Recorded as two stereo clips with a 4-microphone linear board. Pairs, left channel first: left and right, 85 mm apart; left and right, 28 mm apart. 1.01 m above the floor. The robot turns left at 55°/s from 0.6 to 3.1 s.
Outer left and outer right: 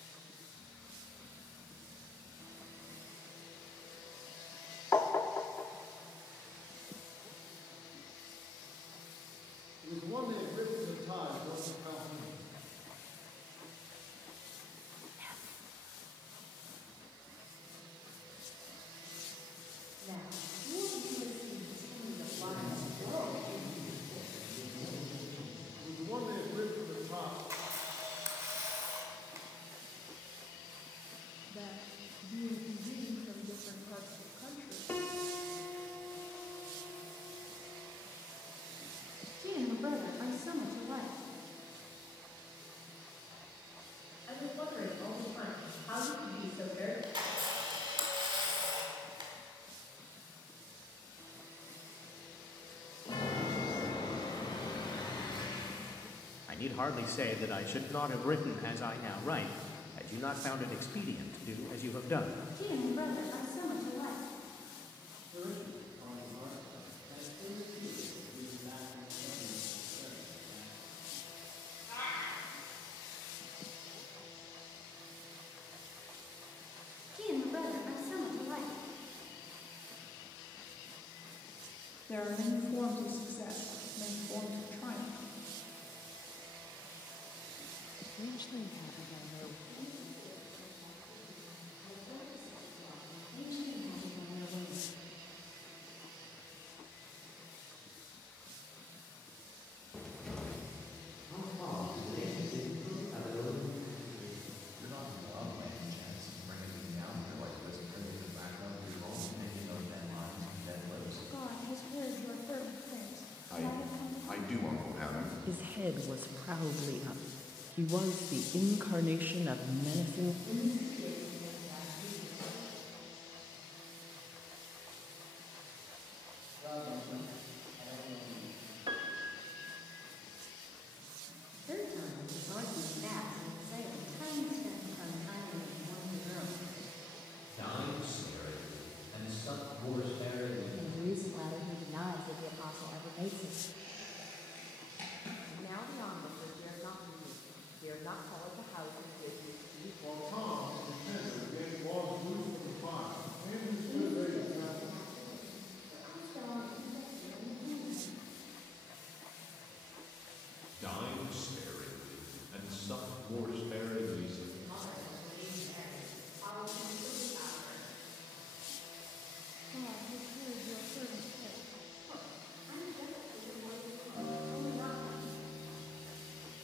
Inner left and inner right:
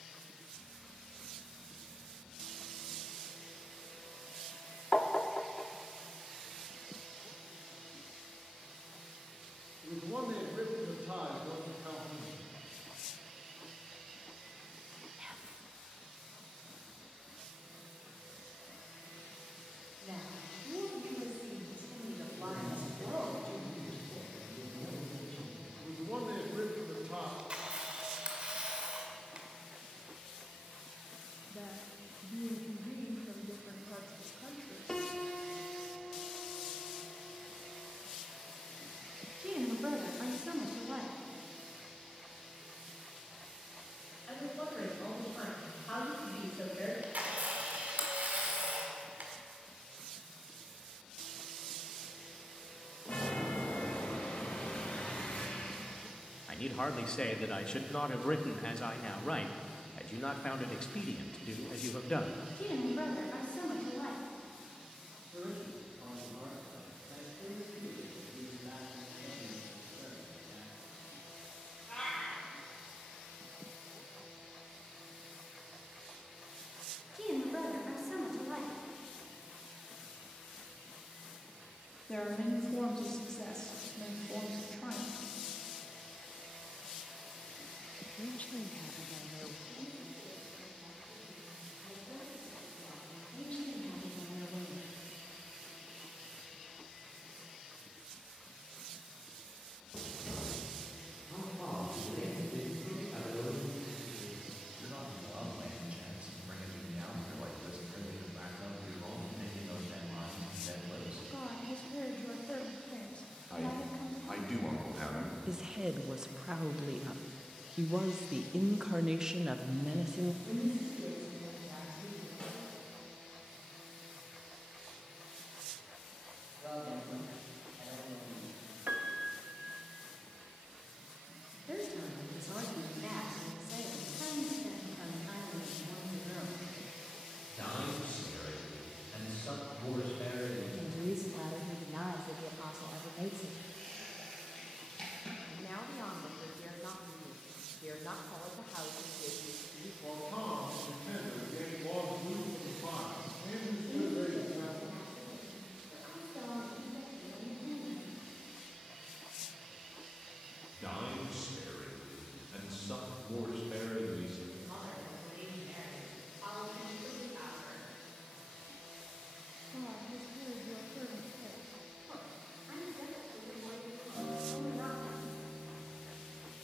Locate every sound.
4.9 s tapping: 30° left (ahead or behind), 0.6 m
9.8 s a man speaking: 60° right (ahead or behind), 1.5 m
15.2 s whispering: 20° right (ahead or behind), 0.5 m
20.0 s a woman speaking: 65° right (ahead or behind), 2.5 m
22.3 s a man speaking: 35° left (ahead or behind), 2.5 m
25.8 s a man speaking: 35° right (ahead or behind), 1.8 m
27.4 s a camera shutter: 35° right (ahead or behind), 1.5 m
31.5 s a woman speaking: 20° left (ahead or behind), 1.1 m
34.9 s a piano: 25° left (ahead or behind), 0.5 m
39.4 s a woman speaking: 35° right (ahead or behind), 1.6 m
44.3 s a woman speaking: 20° left (ahead or behind), 4 m
47.0 s a camera shutter: 65° right (ahead or behind), 1.7 m
53.0 s a chime: 60° left (ahead or behind), 1.3 m
56.5 s a man speaking: 25° left (ahead or behind), 0.9 m
62.5 s a woman speaking: 50° left (ahead or behind), 2 m
65.3 s a man speaking: 60° right (ahead or behind), 2 m
71.9 s a cat meowing: 25° left (ahead or behind), 3 m
77.1 s a woman speaking: 5° right (ahead or behind), 2 m
82.1 s a woman speaking: 20° left (ahead or behind), 1.7 m
88.2 s a woman speaking: 55° left (ahead or behind), 0.6 m
89.7 s a woman speaking: 80° right, 3 m
91.8 s a woman speaking: 65° left (ahead or behind), 4 m
93.3 s a woman speaking: 45° left (ahead or behind), 3 m
99.9 s a cupboard door: 10° left (ahead or behind), 0.7 m
101.3 s a man speaking: 5° left (ahead or behind), 3 m
104.8 s a man speaking: 45° right (ahead or behind), 2.5 m
111.3 s a woman speaking: 40° left (ahead or behind), 1.6 m
113.5 s a man speaking: 5° left (ahead or behind), 1.6 m
115.5 s a woman speaking: 20° right (ahead or behind), 0.6 m
120.4 s a woman speaking: 40° right (ahead or behind), 4 m
122.4 s a snare drum: 35° left (ahead or behind), 2.5 m
126.6 s a man speaking: 30° right (ahead or behind), 4.5 m
128.9 s a piano: 75° right (ahead or behind), 1.0 m
131.5 s a woman speaking: 15° right (ahead or behind), 1.7 m
137.5 s a man speaking: 80° left, 5 m
140.8 s a woman speaking: 20° right (ahead or behind), 0.7 m
143.7 s a squeak: 25° left (ahead or behind), 5 m
145.5 s a woman speaking: 50° left (ahead or behind), 1.0 m
150.0 s a man speaking: 60° left (ahead or behind), 1.8 m
153.9 s a woman speaking: 50° right (ahead or behind), 5 m
160.7 s a man speaking: 5° right (ahead or behind), 1.5 m
164.5 s a woman speaking: 55° right (ahead or behind), 3.5 m
169.7 s a woman speaking: centre (ahead or behind), 0.9 m
172.1 s a woman speaking: 55° right (ahead or behind), 2.5 m
174.2 s a guitar: 50° right (ahead or behind), 3 m